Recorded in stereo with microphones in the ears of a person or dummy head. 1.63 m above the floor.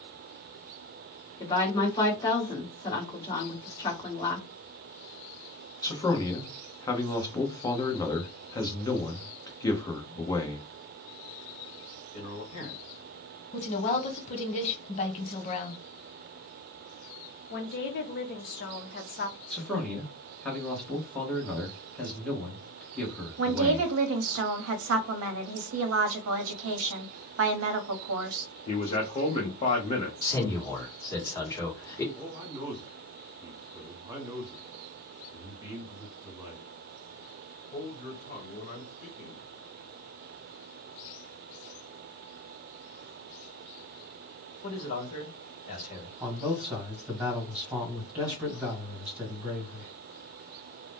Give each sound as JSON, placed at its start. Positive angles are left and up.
{"t": 1.4, "sound": "a woman speaking", "side_deg": 25, "distance_m": 1.4}
{"t": 5.8, "sound": "a man speaking", "side_deg": 20, "distance_m": 0.8}
{"t": 12.1, "sound": "a man speaking", "side_deg": 45, "distance_m": 1.6}
{"t": 13.5, "sound": "a woman speaking", "side_deg": 35, "distance_m": 1.0}
{"t": 17.5, "sound": "a woman speaking", "side_deg": 50, "distance_m": 0.6}
{"t": 19.5, "sound": "a man speaking", "side_deg": 10, "distance_m": 0.9}
{"t": 23.4, "sound": "a woman speaking", "side_deg": -65, "distance_m": 0.8}
{"t": 28.7, "sound": "a man speaking", "side_deg": 35, "distance_m": 0.7}
{"t": 30.2, "sound": "a man speaking", "side_deg": 15, "distance_m": 1.4}
{"t": 32.1, "sound": "a man speaking", "side_deg": -15, "distance_m": 1.3}
{"t": 37.7, "sound": "a man speaking", "side_deg": 45, "distance_m": 1.6}
{"t": 44.6, "sound": "a man speaking", "side_deg": 40, "distance_m": 1.3}
{"t": 46.2, "sound": "a man speaking", "side_deg": -5, "distance_m": 1.7}